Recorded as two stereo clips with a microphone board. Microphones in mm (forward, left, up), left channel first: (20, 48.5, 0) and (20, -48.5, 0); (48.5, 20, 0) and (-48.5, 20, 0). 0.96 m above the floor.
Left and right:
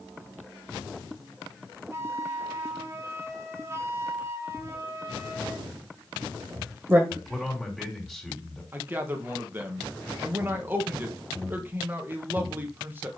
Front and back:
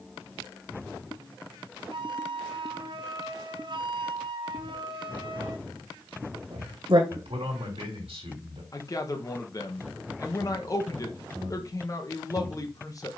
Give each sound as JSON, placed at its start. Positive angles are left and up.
{"t": 1.9, "sound": "a flute", "azimuth_deg": -150, "distance_m": 1.0}
{"t": 4.6, "sound": "writing", "azimuth_deg": -155, "distance_m": 1.6}
{"t": 7.1, "sound": "a man speaking", "azimuth_deg": 175, "distance_m": 3.0}
{"t": 8.7, "sound": "a man speaking", "azimuth_deg": -30, "distance_m": 1.0}